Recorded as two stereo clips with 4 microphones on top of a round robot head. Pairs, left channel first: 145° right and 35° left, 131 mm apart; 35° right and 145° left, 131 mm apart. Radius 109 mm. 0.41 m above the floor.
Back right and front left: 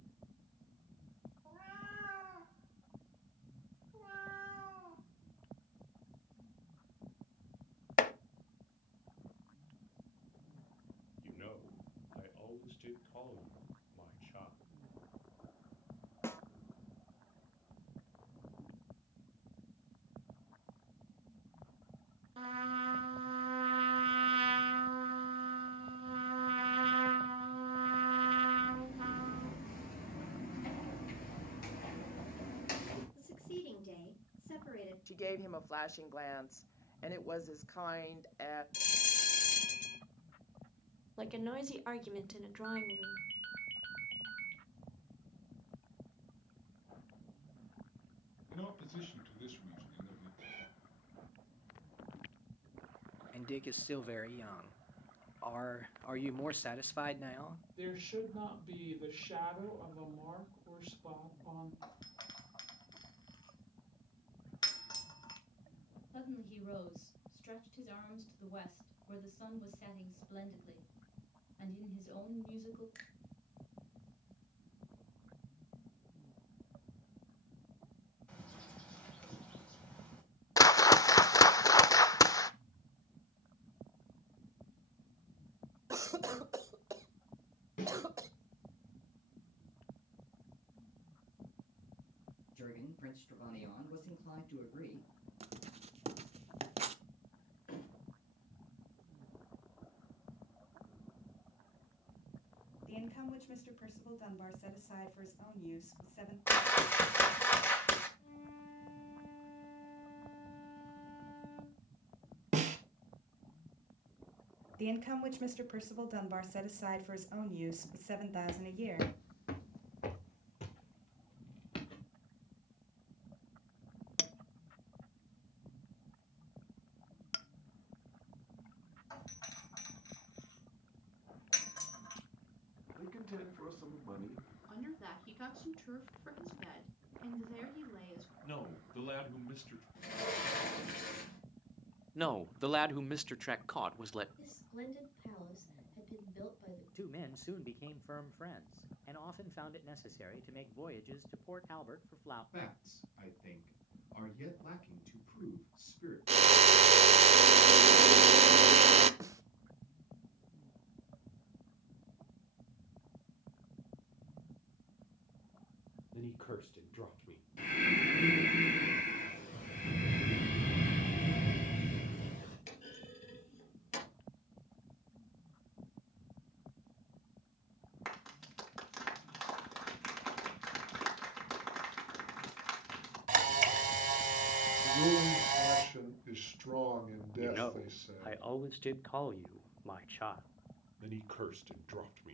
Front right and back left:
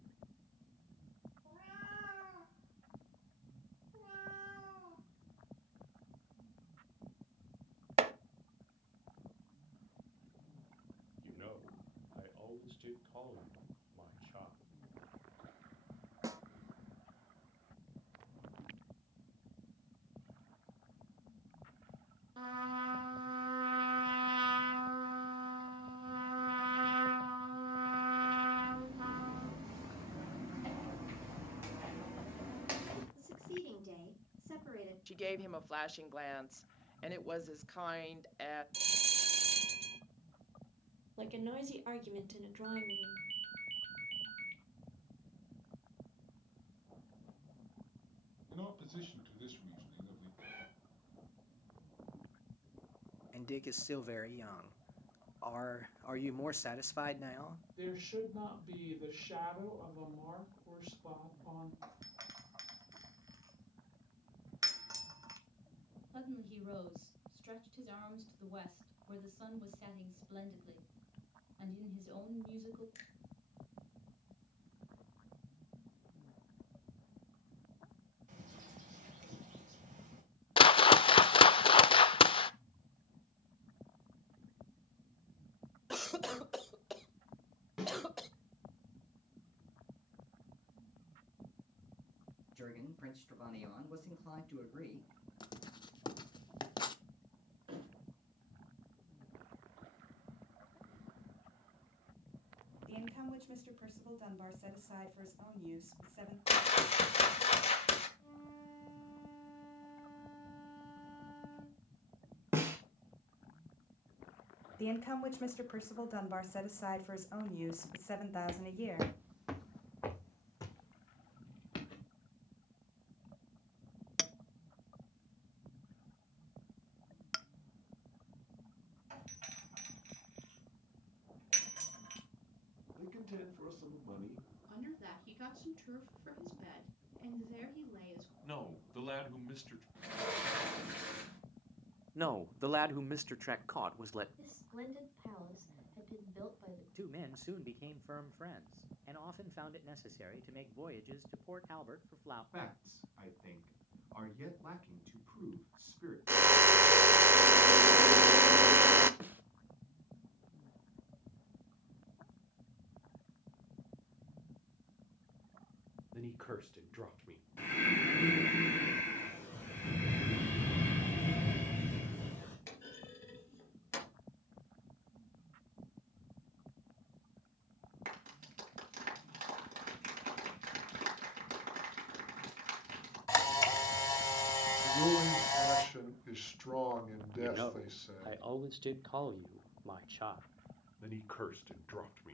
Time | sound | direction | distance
1.4 | a cat meowing | 115° left | 3 m
8.0 | chopping | 175° right | 0.6 m
11.2 | a man speaking | 165° right | 2.5 m
16.2 | a snare drum | 170° left | 0.9 m
22.4 | a trumpet | 85° left | 1.2 m
28.5 | footsteps | 165° right | 5 m
33.1 | a woman speaking | 150° right | 7 m
35.1 | a woman speaking | 125° right | 0.9 m
38.7 | a bell | 170° right | 0.7 m
41.2 | a woman speaking | 120° left | 1.6 m
42.6 | a ringtone | 110° left | 2 m
48.5 | a man speaking | 165° right | 4.5 m
50.4 | a cat meowing | 65° left | 1.6 m
53.3 | a man speaking | 80° right | 0.8 m
57.8 | a woman speaking | 90° left | 3.5 m
61.8 | a doorbell | 175° right | 1.5 m
66.1 | a woman speaking | 170° right | 5 m
73.0 | a finger snap | 60° right | 2 m
78.3 | a bird | 135° left | 4 m
80.6 | a whoosh | 80° right | 0.6 m
85.9 | a cough | 55° left | 1.2 m
87.8 | a snare drum | 130° right | 5 m
92.5 | a man speaking | 130° right | 5.5 m
95.4 | writing | 10° left | 1.1 m
97.7 | a thud | 165° right | 3 m
102.9 | a woman speaking | 175° right | 4 m
106.5 | a whoosh | 70° right | 2 m
108.2 | a flute | 100° right | 4 m
112.5 | a snare drum | 70° left | 1.7 m
114.8 | a woman speaking | 35° left | 2.5 m
118.5 | footsteps | 175° right | 0.9 m
124.2 | a clink | 125° right | 0.6 m
129.1 | a doorbell | 155° left | 4 m
133.0 | a man speaking | 115° left | 3.5 m
134.7 | a woman speaking | 130° left | 4 m
138.4 | a man speaking | 130° right | 4.5 m
139.9 | a sliding door | 140° right | 4 m
142.2 | a man speaking | 115° left | 0.7 m
144.4 | a woman speaking | 140° right | 3.5 m
146.9 | a man speaking | straight behind | 0.8 m
152.5 | a man speaking | 140° right | 5 m
156.3 | a drill | 70° left | 0.8 m
159.2 | a snare drum | 80° left | 0.9 m
166.1 | a man speaking | 135° right | 1.8 m
167.6 | breathing | 115° right | 3.5 m
172.7 | a clunk | 105° right | 4 m
178.1 | a clap | 125° left | 4 m
183.3 | a camera shutter | 30° left | 3.5 m
184.8 | a man speaking | 50° left | 3 m
187.4 | a man speaking | 150° left | 1.0 m
191.0 | a man speaking | 35° left | 1.5 m